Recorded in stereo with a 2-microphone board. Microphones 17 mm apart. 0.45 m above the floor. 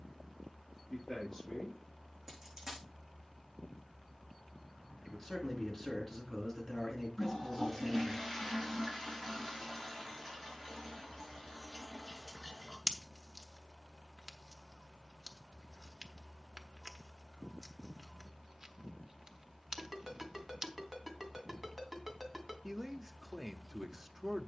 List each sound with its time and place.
0.9 s a man speaking: 5° right (ahead or behind), 6.5 m
2.3 s a dropped coin: 25° right (ahead or behind), 6.5 m
5.0 s a man speaking: centre (ahead or behind), 4.5 m
7.2 s a toilet flushing: 10° right (ahead or behind), 5 m
12.9 s a pop: 30° right (ahead or behind), 1.1 m
19.8 s a ringtone: 10° right (ahead or behind), 2.5 m
22.6 s a man speaking: 20° right (ahead or behind), 0.8 m